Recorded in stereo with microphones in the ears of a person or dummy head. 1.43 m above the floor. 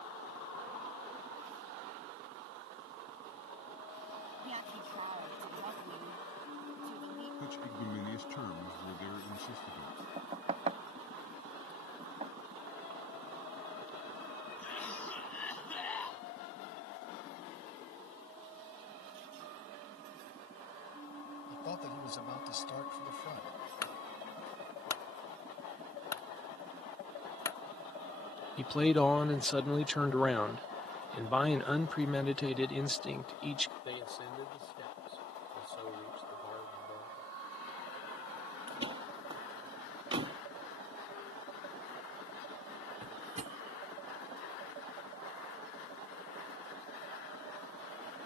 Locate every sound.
4.4 s a woman speaking: 40° right (ahead or behind)
7.4 s a man speaking: 60° left (ahead or behind)
10.0 s knocking: 30° right (ahead or behind)
14.6 s a cough: 15° left (ahead or behind)
21.5 s a man speaking: 60° left (ahead or behind)
23.8 s a clunk: 15° left (ahead or behind)
28.6 s a man speaking: 5° right (ahead or behind)
33.9 s a man speaking: 25° left (ahead or behind)
38.7 s a door slam: 30° right (ahead or behind)
43.0 s a drawer: 40° right (ahead or behind)